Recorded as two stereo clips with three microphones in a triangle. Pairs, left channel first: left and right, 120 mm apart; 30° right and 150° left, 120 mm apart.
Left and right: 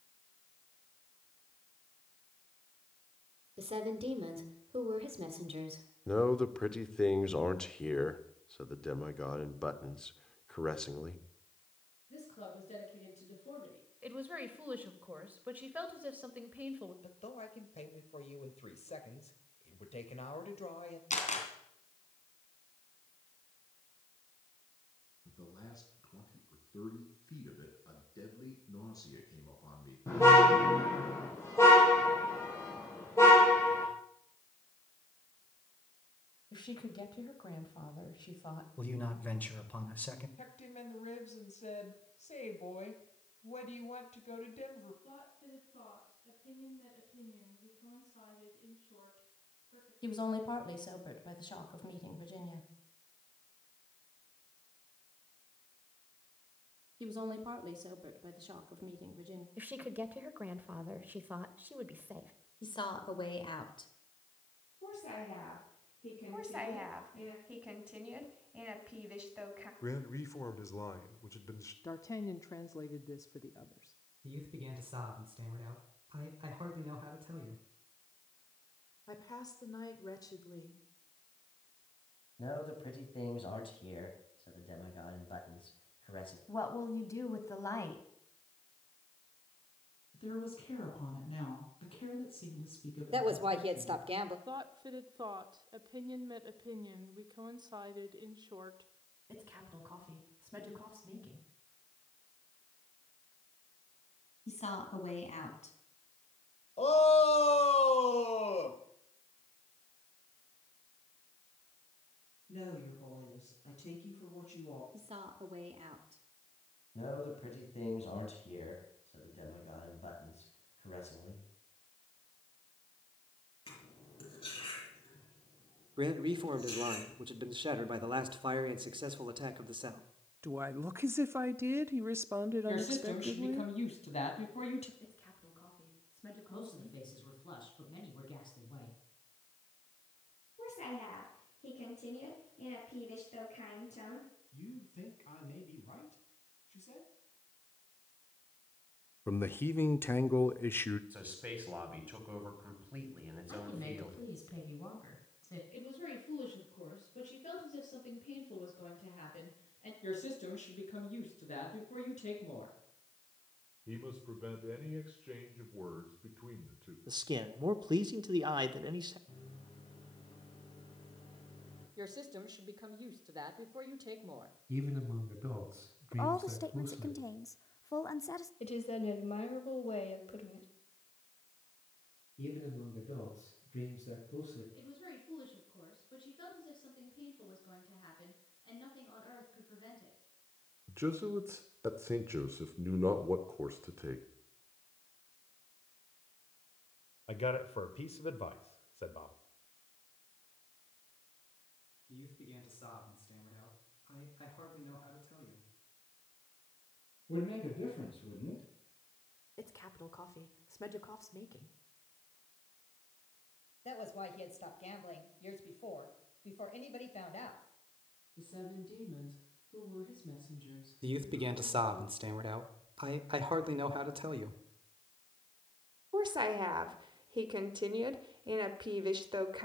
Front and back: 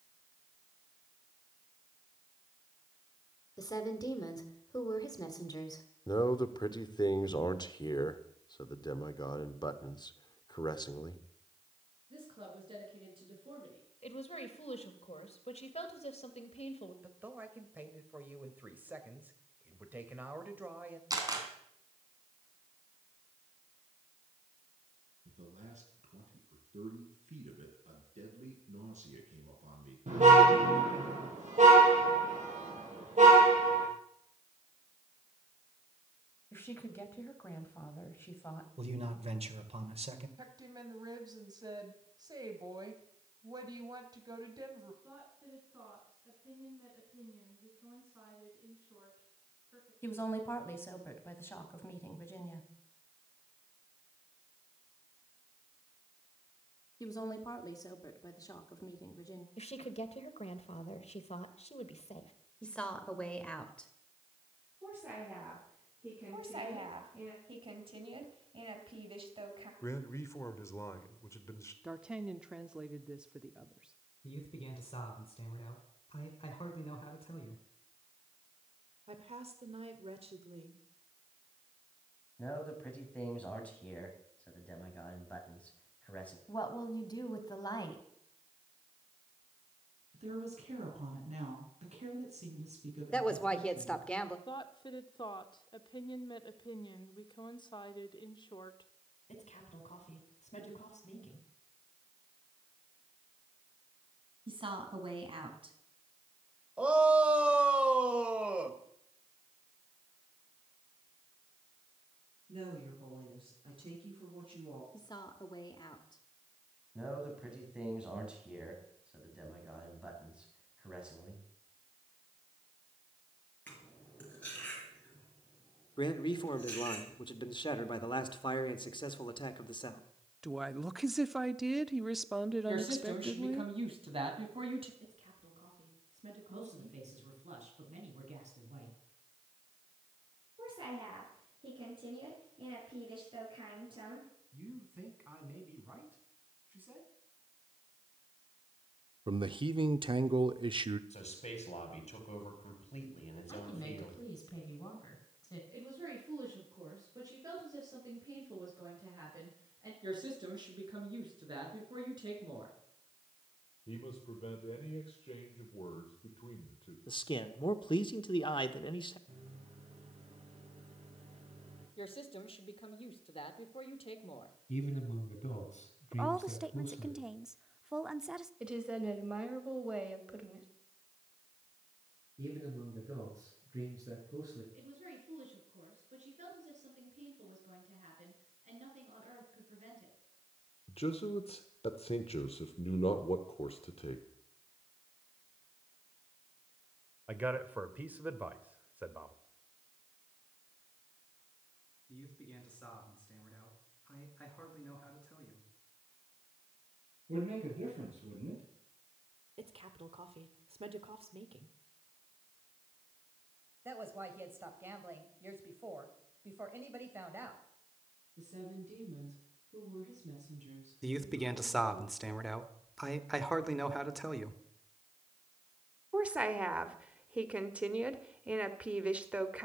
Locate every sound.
3.6 s a woman speaking: 80° right, 1.6 m
6.1 s a man speaking: 10° left, 1.2 m
12.1 s a woman speaking: 105° left, 7 m
14.0 s a woman speaking: 15° right, 2.5 m
17.0 s a man speaking: 75° left, 2.5 m
21.1 s a camera shutter: 90° left, 3.5 m
25.2 s a man speaking: 150° left, 5.5 m
30.1 s a car horn: 155° left, 7 m
36.5 s a woman speaking: 40° left, 3 m
38.8 s a man speaking: 165° left, 2 m
40.4 s a woman speaking: 95° left, 2.5 m
45.0 s a woman speaking: 80° left, 7 m
50.0 s a woman speaking: 40° left, 3 m
57.0 s a woman speaking: 70° right, 1.5 m
59.6 s a woman speaking: 15° right, 1.8 m
62.6 s a woman speaking: 50° left, 2.5 m
64.8 s a woman speaking: 75° left, 9.5 m
66.3 s a woman speaking: 170° right, 3.5 m
69.8 s a man speaking: 30° left, 1.7 m
71.8 s a woman speaking: 80° left, 0.7 m
74.2 s a man speaking: 55° right, 2 m
79.1 s a woman speaking: 140° left, 1.7 m
82.4 s a man speaking: 50° left, 4 m
86.5 s a woman speaking: 25° left, 2.5 m
90.1 s a woman speaking: 125° left, 7 m
93.1 s a woman speaking: 110° right, 1.4 m
94.5 s a woman speaking: 55° right, 1.2 m
99.3 s a woman speaking: 20° right, 3.5 m
104.5 s a woman speaking: 110° left, 3.5 m
106.8 s a shout: 70° left, 2 m
112.5 s a woman speaking: 105° left, 9.5 m
114.9 s a woman speaking: 75° right, 1.3 m
117.0 s a man speaking: 70° left, 4.5 m
123.7 s cutlery clinking: 45° left, 5.5 m
126.0 s a man speaking: 60° right, 1.4 m
130.4 s a woman speaking: 125° right, 0.7 m
132.7 s a woman speaking: 110° left, 3.5 m
135.0 s a woman speaking: 160° left, 6.5 m
136.5 s a man speaking: 140° left, 5.5 m
140.6 s a woman speaking: 105° left, 9 m
144.5 s a man speaking: 75° left, 4 m
149.3 s a man speaking: 150° left, 0.9 m
151.1 s a man speaking: 15° right, 4 m
153.5 s a woman speaking: 30° left, 5.5 m
155.7 s a woman speaking: 90° left, 10 m
160.0 s a woman speaking: 100° left, 5.5 m
163.9 s a man speaking: 10° right, 1.9 m
167.1 s a man speaking: 55° right, 1.0 m
169.3 s a microwave: 130° left, 3.5 m
172.0 s a woman speaking: 45° right, 1.4 m
174.7 s a man speaking: 25° right, 3.5 m
176.1 s a woman speaking: 70° left, 0.8 m
178.6 s a woman speaking: 70° left, 2.5 m
182.4 s a man speaking: 90° left, 6.5 m
184.7 s a woman speaking: 140° left, 6.5 m
190.9 s a man speaking: 25° right, 1.2 m
197.3 s a man speaking: 75° left, 1.5 m
202.1 s a man speaking: 50° left, 7 m
207.3 s a man speaking: 130° left, 7 m
209.6 s a woman speaking: 145° left, 1.6 m
213.8 s a woman speaking: 80° left, 2.5 m
218.4 s a woman speaking: 135° left, 8 m
221.0 s a man speaking: 120° right, 1.3 m
226.1 s a woman speaking: 135° right, 1.4 m